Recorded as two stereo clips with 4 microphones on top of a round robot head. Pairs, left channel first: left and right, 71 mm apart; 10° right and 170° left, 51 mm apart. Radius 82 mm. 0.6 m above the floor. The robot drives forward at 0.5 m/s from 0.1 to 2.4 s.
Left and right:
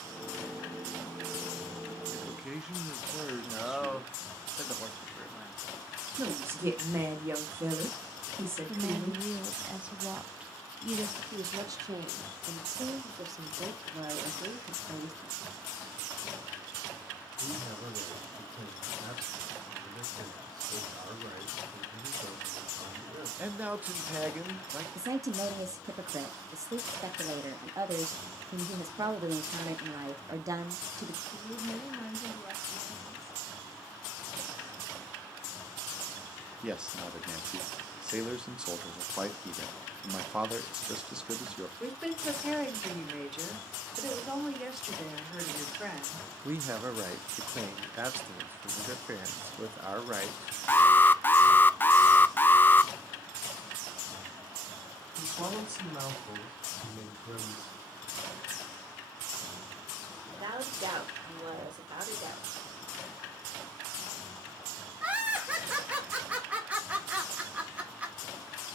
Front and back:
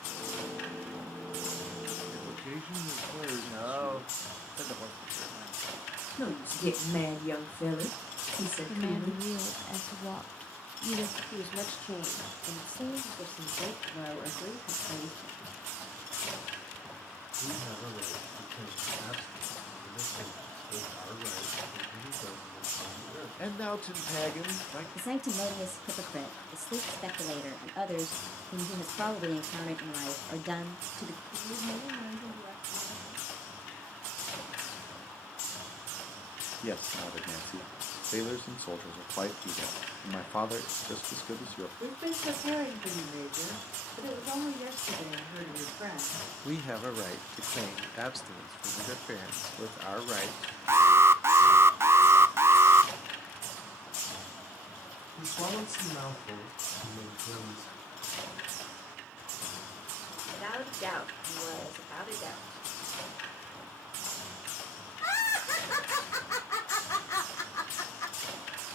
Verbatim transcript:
Location required. No. Said the horse for sure. No, get mad, young fella. He said the man reeled as he walked. You just he was much changed, and it seemed as if some great violence had placed him. We have a right, because that's is our right to continue government on the earth. And now, Tintaggon, like the sanctimonious hypocrite, the sleek speculator, and others whom he has probably encountered in life are done to the Yes, nodded Nancy. Sailors and soldiers are quite even, and my father is just as good as yours. We've been preparing for you, Major, but it was only yesterday I heard of your friend. We have a right to claim abstinence from interference with our right. He swallowed some mouthfuls and then closed. Without a doubt, he was, without a doubt.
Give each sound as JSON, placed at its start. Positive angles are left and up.
{"t": 2.1, "sound": "a man speaking", "azimuth_deg": -155, "distance_m": 0.9}
{"t": 3.4, "sound": "a man speaking", "azimuth_deg": 175, "distance_m": 0.9}
{"t": 6.2, "sound": "a woman speaking", "azimuth_deg": -45, "distance_m": 1.4}
{"t": 8.7, "sound": "a woman speaking", "azimuth_deg": -40, "distance_m": 0.6}
{"t": 11.3, "sound": "a woman speaking", "azimuth_deg": -65, "distance_m": 1.2}
{"t": 17.4, "sound": "a man speaking", "azimuth_deg": -85, "distance_m": 3.5}
{"t": 23.4, "sound": "a man speaking", "azimuth_deg": -45, "distance_m": 0.9}
{"t": 24.9, "sound": "a woman speaking", "azimuth_deg": -105, "distance_m": 0.8}
{"t": 31.3, "sound": "a woman speaking", "azimuth_deg": 175, "distance_m": 1.5}
{"t": 36.6, "sound": "a man speaking", "azimuth_deg": -25, "distance_m": 0.9}
{"t": 41.8, "sound": "a woman speaking", "azimuth_deg": -175, "distance_m": 2.5}
{"t": 46.4, "sound": "a man speaking", "azimuth_deg": -105, "distance_m": 0.7}
{"t": 50.7, "sound": "an alarm", "azimuth_deg": 150, "distance_m": 0.6}
{"t": 55.2, "sound": "a man speaking", "azimuth_deg": -20, "distance_m": 4.5}
{"t": 60.4, "sound": "a woman speaking", "azimuth_deg": -85, "distance_m": 2.5}
{"t": 65.0, "sound": "laughter", "azimuth_deg": -20, "distance_m": 1.8}